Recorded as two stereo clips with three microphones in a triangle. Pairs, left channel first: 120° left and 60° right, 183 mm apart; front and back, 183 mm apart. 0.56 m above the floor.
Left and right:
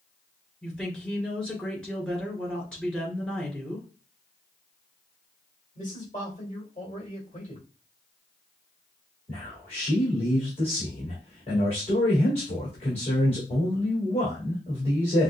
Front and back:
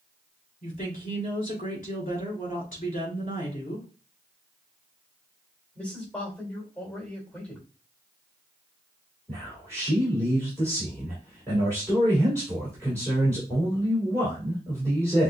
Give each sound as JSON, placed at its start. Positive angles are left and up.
{"t": 0.6, "sound": "a woman speaking", "azimuth_deg": 35, "distance_m": 2.0}
{"t": 5.8, "sound": "a man speaking", "azimuth_deg": 80, "distance_m": 2.5}
{"t": 9.3, "sound": "a man speaking", "azimuth_deg": 75, "distance_m": 2.0}